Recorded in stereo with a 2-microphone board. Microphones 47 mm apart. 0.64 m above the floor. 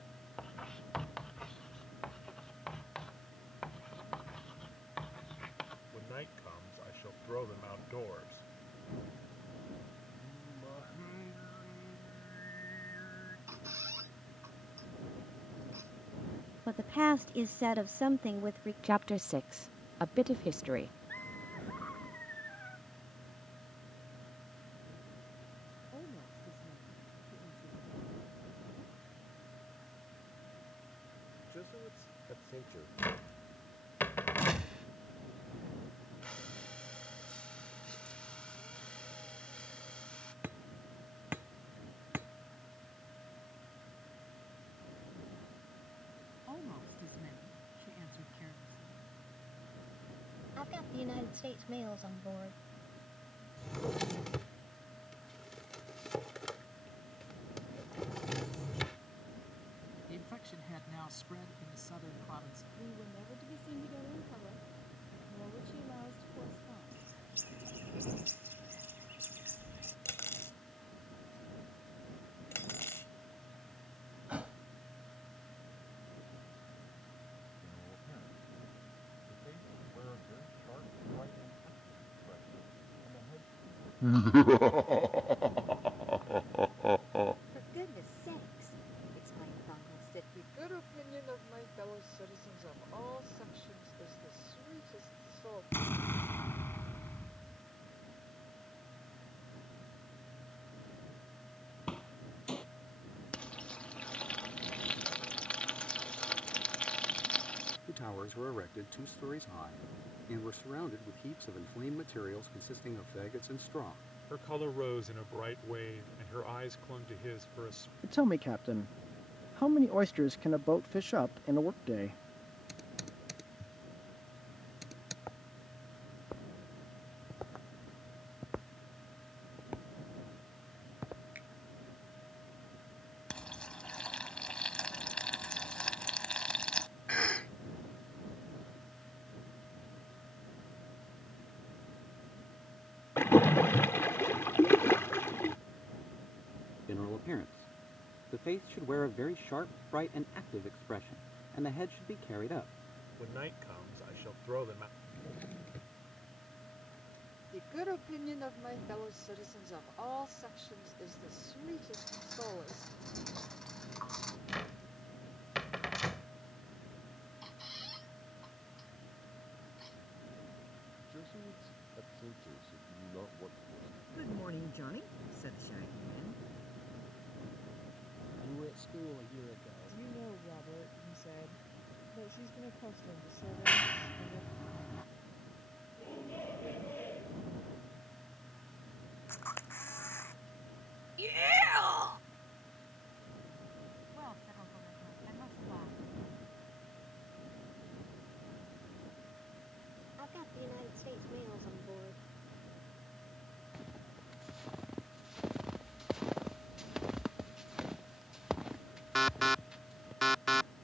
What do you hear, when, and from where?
0.4 s writing: 15° left (ahead or behind)
5.9 s a man speaking: 65° left (ahead or behind)
10.2 s singing: 70° left (ahead or behind)
13.5 s a squeak: 80° right
16.7 s a woman speaking: 40° right (ahead or behind)
18.8 s a woman speaking: 15° right (ahead or behind)
21.1 s laughter: 40° left (ahead or behind)
25.9 s a woman speaking: 80° left
31.4 s a man speaking: 70° left (ahead or behind)
33.0 s a cupboard door: 50° left (ahead or behind)
34.4 s a whoosh: 15° right (ahead or behind)
36.2 s breathing: 20° left (ahead or behind)
40.4 s hammering: 40° right (ahead or behind)
46.5 s a woman speaking: 35° right (ahead or behind)
50.6 s a woman speaking: 25° right (ahead or behind)
53.6 s a drawer: 5° left (ahead or behind)
60.1 s a man speaking: 5° left (ahead or behind)
62.8 s a woman speaking: 20° left (ahead or behind)
66.9 s a bird: 55° right (ahead or behind)
70.0 s cutlery clinking: 60° left (ahead or behind)
74.3 s a thud: 25° right (ahead or behind)
77.6 s a man speaking: 60° left (ahead or behind)
84.0 s laughter: 5° left (ahead or behind)
87.5 s a woman speaking: 65° left (ahead or behind)
90.3 s a woman speaking: 20° right (ahead or behind)
95.7 s an explosion: 55° left (ahead or behind)
101.9 s a door slam: 15° left (ahead or behind)
103.3 s frying: 25° left (ahead or behind)
107.9 s a man speaking: 40° left (ahead or behind)
114.3 s a man speaking: 10° left (ahead or behind)
118.0 s a man speaking: 5° right (ahead or behind)
122.7 s typing on a keyboard: 5° right (ahead or behind)
125.3 s footsteps: 65° left (ahead or behind); by 131.2 s 45° right (ahead or behind)
131.3 s a finger snap: 40° right (ahead or behind)
133.3 s frying: 20° left (ahead or behind)
137.1 s a cough: 30° left (ahead or behind)
143.2 s a splash: 55° left (ahead or behind)
146.9 s a man speaking: 50° left (ahead or behind)
153.2 s a man speaking: 65° right (ahead or behind)
155.0 s a drawer: 40° left (ahead or behind)
157.5 s a woman speaking: 10° right (ahead or behind)
161.9 s dripping: 10° left (ahead or behind)
164.5 s a cupboard door: 5° left (ahead or behind)
167.4 s a squeak: centre (ahead or behind)
171.0 s a man speaking: centre (ahead or behind)
174.1 s a man speaking: 60° left (ahead or behind)
178.4 s a man speaking: 20° left (ahead or behind)
179.9 s a woman speaking: 70° left (ahead or behind)
183.4 s a clap: 30° left (ahead or behind)
186.0 s a shout: 45° left (ahead or behind)
189.3 s a camera shutter: 55° left (ahead or behind)
191.2 s a shout: 65° right (ahead or behind)
194.1 s a woman speaking: 50° right (ahead or behind)
200.2 s a woman speaking: 55° right (ahead or behind)
203.7 s footsteps: 10° right (ahead or behind); by 210.2 s 15° right (ahead or behind)
209.2 s an alarm: centre (ahead or behind)